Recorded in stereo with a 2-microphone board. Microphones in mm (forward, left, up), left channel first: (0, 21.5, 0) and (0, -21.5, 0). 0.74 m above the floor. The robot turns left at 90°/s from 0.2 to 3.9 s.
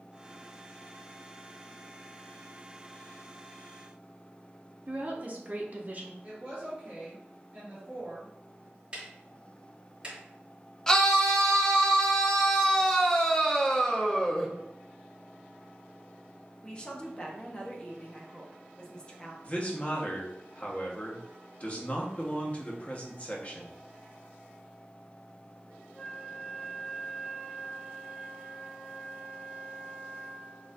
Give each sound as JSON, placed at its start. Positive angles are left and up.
{"t": 4.9, "sound": "a woman speaking", "side_deg": -40, "distance_m": 0.9}
{"t": 6.2, "sound": "a woman speaking", "side_deg": -30, "distance_m": 2.5}
{"t": 8.9, "sound": "ticking", "side_deg": -25, "distance_m": 1.2}
{"t": 10.9, "sound": "a scream", "side_deg": 15, "distance_m": 0.6}
{"t": 16.6, "sound": "a woman speaking", "side_deg": 25, "distance_m": 0.8}
{"t": 19.4, "sound": "a man speaking", "side_deg": 30, "distance_m": 0.9}
{"t": 25.9, "sound": "a flute", "side_deg": 15, "distance_m": 1.2}